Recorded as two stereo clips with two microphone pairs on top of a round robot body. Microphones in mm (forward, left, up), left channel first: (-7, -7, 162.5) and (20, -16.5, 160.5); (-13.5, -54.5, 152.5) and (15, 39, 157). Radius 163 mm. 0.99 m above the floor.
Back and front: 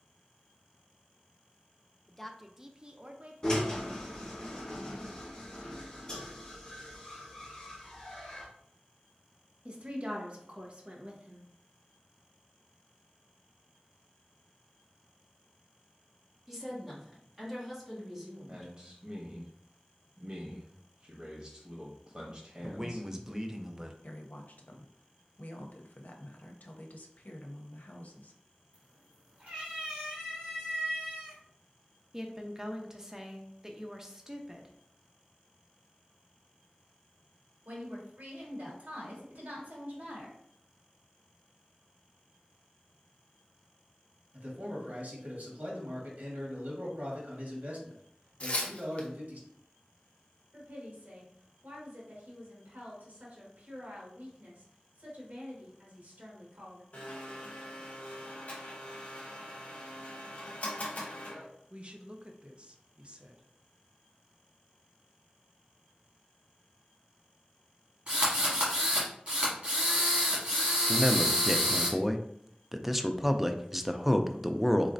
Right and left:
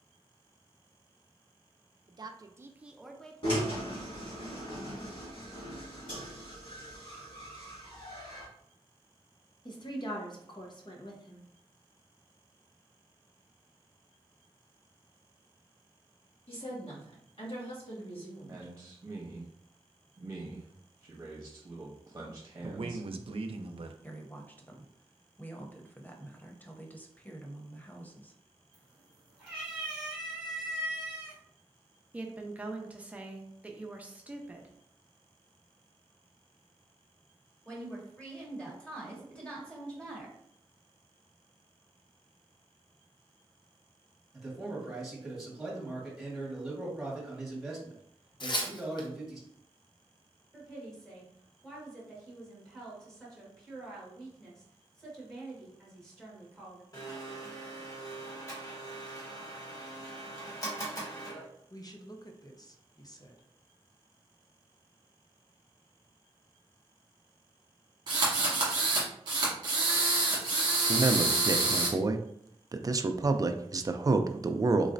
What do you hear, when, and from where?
2.1 s a woman speaking: 80° left, 0.7 m; by 3.9 s 45° right, 1.0 m
3.4 s a drill: 135° right, 2 m
9.7 s a woman speaking: 70° right, 1.0 m
16.5 s a woman speaking: 95° right, 1.7 m
18.5 s a man speaking: 20° left, 1.1 m
22.6 s a man speaking: 50° left, 0.6 m
24.0 s a woman speaking: 175° right, 0.7 m
28.7 s a cat meowing: 25° right, 1.2 m
32.1 s a woman speaking: 10° left, 0.7 m
37.6 s a woman speaking: 30° right, 2 m
44.3 s a man speaking: 15° right, 1.7 m
48.4 s tearing paper: 145° right, 0.6 m
50.5 s a woman speaking: 25° right, 1.5 m
56.9 s a blender: 160° right, 0.9 m
61.7 s a woman speaking: 65° right, 0.8 m
68.1 s a drill: 30° left, 0.9 m
70.9 s a man speaking: 50° left, 0.5 m